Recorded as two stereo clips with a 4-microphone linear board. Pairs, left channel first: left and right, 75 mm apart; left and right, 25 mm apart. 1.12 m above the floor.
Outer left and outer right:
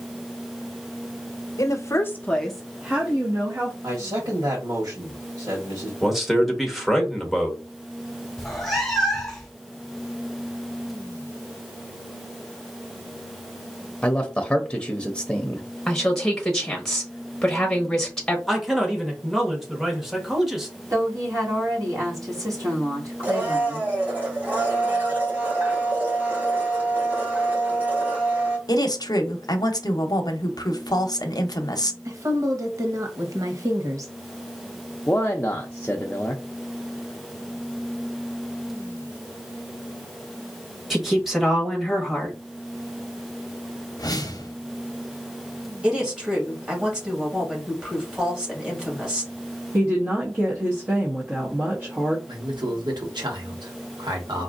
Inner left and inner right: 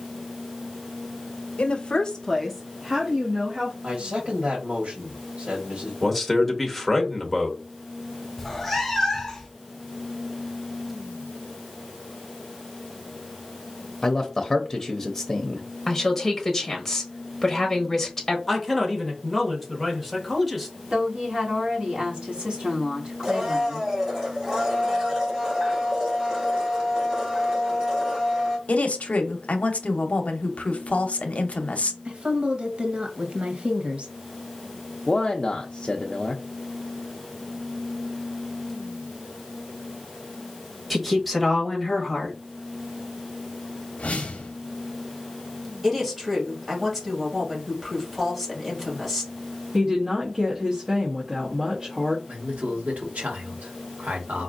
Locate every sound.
1.6 s a woman speaking: 50° left (ahead or behind), 0.8 m; by 3.7 s 35° right (ahead or behind), 1.3 m
3.8 s a man speaking: 60° right (ahead or behind), 1.2 m
6.0 s a man speaking: centre (ahead or behind), 1.1 m
8.4 s a cat meowing: centre (ahead or behind), 1.1 m
14.0 s a man speaking: 10° left (ahead or behind), 0.6 m
15.9 s a woman speaking: 5° left (ahead or behind), 1.1 m
18.5 s a man speaking: 5° right (ahead or behind), 1.2 m
20.9 s a woman speaking: 50° right (ahead or behind), 2 m
23.2 s a blender: 25° right (ahead or behind), 1.7 m
28.7 s a woman speaking: 60° left (ahead or behind), 0.7 m
32.0 s a woman speaking: 45° right (ahead or behind), 1.0 m
35.1 s a man speaking: 25° left (ahead or behind), 0.5 m
40.9 s a woman speaking: 5° right (ahead or behind), 1.4 m
44.0 s a whoosh: 60° left (ahead or behind), 0.7 m
45.8 s a woman speaking: 15° right (ahead or behind), 2.0 m
49.7 s a woman speaking: 35° right (ahead or behind), 1.1 m
52.3 s a man speaking: 80° right, 1.5 m